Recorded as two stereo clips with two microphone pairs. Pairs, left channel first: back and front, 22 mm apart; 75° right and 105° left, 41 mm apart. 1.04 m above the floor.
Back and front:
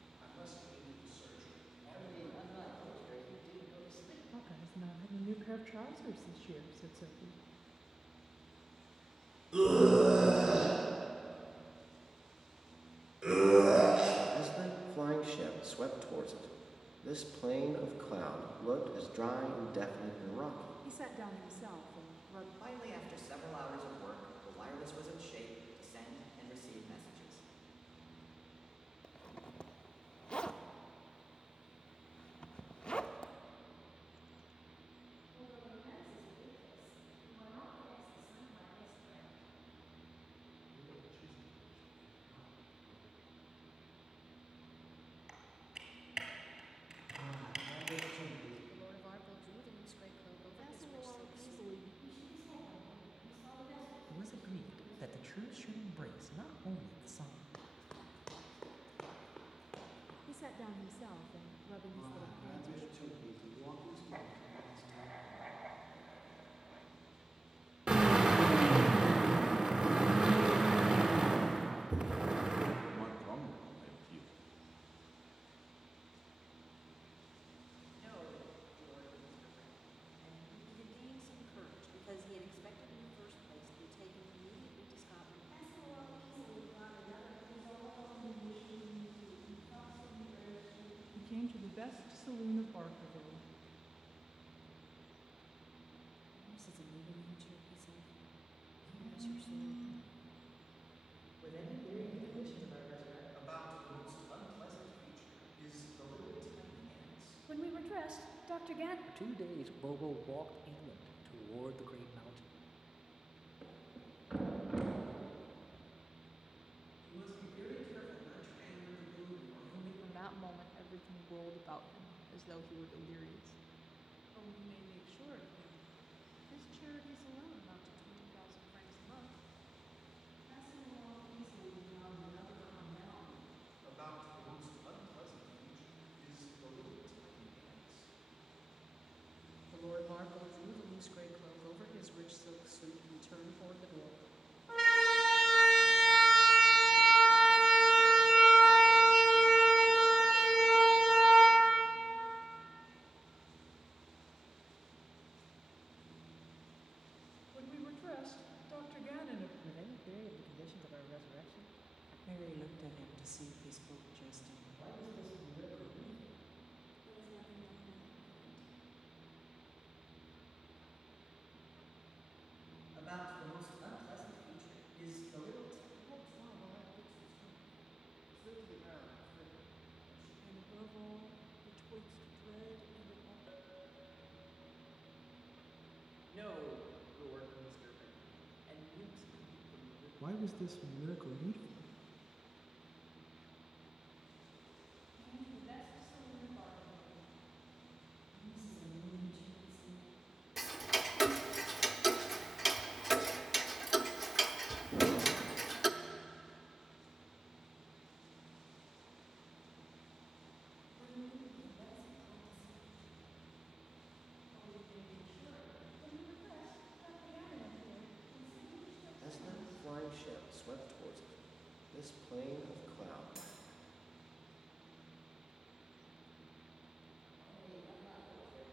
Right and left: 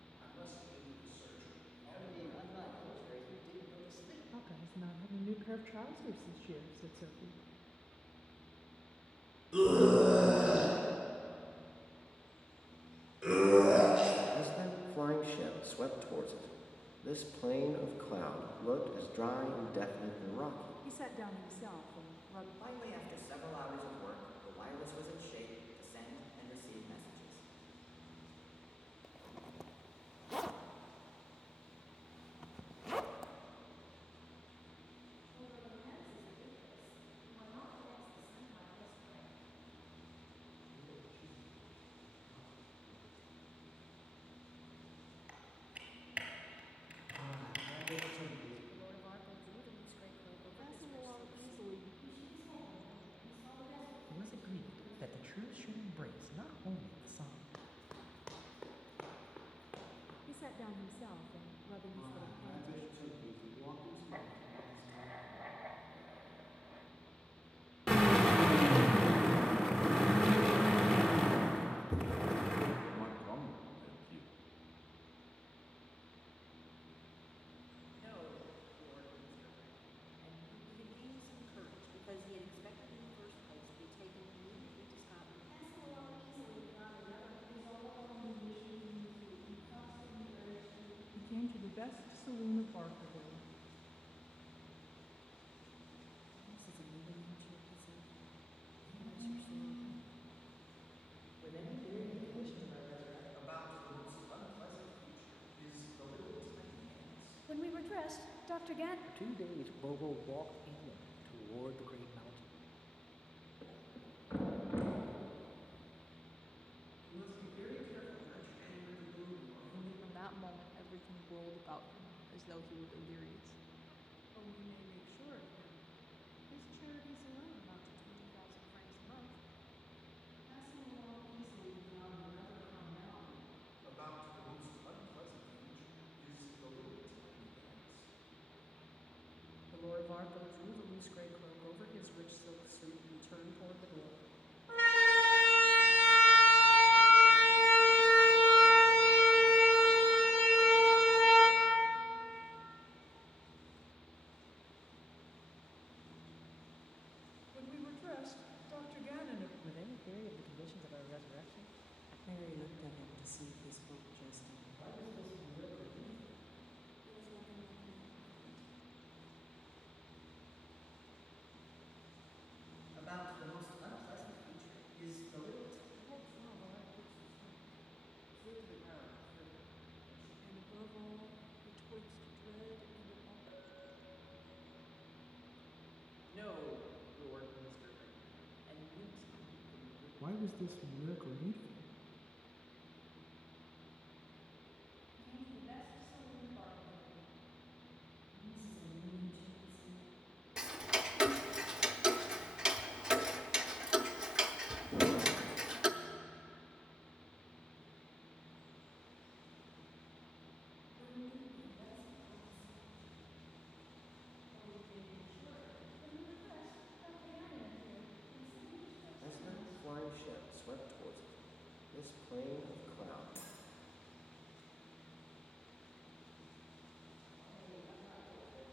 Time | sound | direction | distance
0.2 | a man speaking | 25° right | 5 m
1.8 | a man speaking | 145° right | 3 m
4.3 | a woman speaking | 55° left | 0.7 m
9.5 | a scream | 35° left | 4 m
14.3 | a man speaking | 25° right | 1.4 m
20.8 | a woman speaking | 10° right | 1.1 m
22.6 | a man speaking | 50° right | 2.5 m
29.0 | a zipper | 155° right | 0.5 m
35.3 | a man speaking | 30° left | 4 m
40.7 | a man speaking | 30° right | 2.5 m
45.3 | typing on a keyboard | 50° left | 1.8 m
47.1 | a man speaking | 25° left | 2.5 m
48.7 | a woman speaking | 110° right | 1.0 m
50.6 | a woman speaking | 60° left | 0.5 m
52.0 | a woman speaking | 70° right | 6 m
54.1 | a man speaking | 65° left | 0.9 m
57.5 | running footsteps | 140° right | 2 m
60.3 | a woman speaking | 95° right | 0.6 m
61.9 | a man speaking | 95° right | 3 m
64.1 | writing | 45° left | 1.1 m
67.9 | a drill | 10° left | 1.9 m
72.8 | a man speaking | 115° right | 1.1 m
77.9 | a woman speaking | 35° right | 3 m
80.7 | a woman speaking | 130° right | 1.7 m
85.5 | a woman speaking | 135° right | 4.5 m
87.5 | a woman speaking | 140° right | 3 m
91.2 | a woman speaking | 65° right | 0.8 m
96.3 | a woman speaking | 105° right | 1.3 m
98.8 | a phone buzzing | 145° right | 6.5 m
101.4 | a man speaking | straight ahead | 4 m
103.3 | a man speaking | 100° right | 4.5 m
107.5 | a woman speaking | 10° left | 1.1 m
109.1 | a man speaking | 110° right | 0.7 m
113.6 | a thud | 55° right | 2 m
117.0 | a woman speaking | 95° right | 6 m
120.0 | a woman speaking | 150° right | 0.6 m
124.3 | a woman speaking | 65° right | 1.2 m
130.5 | a woman speaking | 30° left | 5.5 m
133.8 | a man speaking | 35° right | 3.5 m
139.7 | a woman speaking | 45° right | 1.2 m
144.7 | a siren | 95° right | 2.5 m
157.5 | a woman speaking | 155° right | 1.1 m
159.6 | a man speaking | 5° left | 0.5 m
162.3 | a woman speaking | 50° right | 1.4 m
164.8 | a man speaking | 20° right | 6 m
167.1 | a woman speaking | 155° right | 3.5 m
172.9 | a man speaking | 35° left | 4.5 m
176.0 | a man speaking | 15° right | 1.2 m
180.4 | a woman speaking | 35° left | 0.8 m
183.5 | a clink | 55° right | 1.6 m
186.3 | a woman speaking | 10° right | 2 m
190.2 | a man speaking | 80° left | 0.9 m
195.1 | a woman speaking | 5° right | 6 m
198.3 | a woman speaking | 35° right | 5.5 m
200.6 | ticking | 75° left | 0.5 m
204.9 | a thud | 40° right | 5 m
210.9 | a woman speaking | 25° right | 5 m
214.5 | a woman speaking | 65° right | 5.5 m
216.0 | a woman speaking | 140° right | 2 m
219.2 | a man speaking | 85° right | 1.6 m
223.3 | breaking glass | 75° right | 3.5 m
227.4 | a man speaking | 50° right | 3.5 m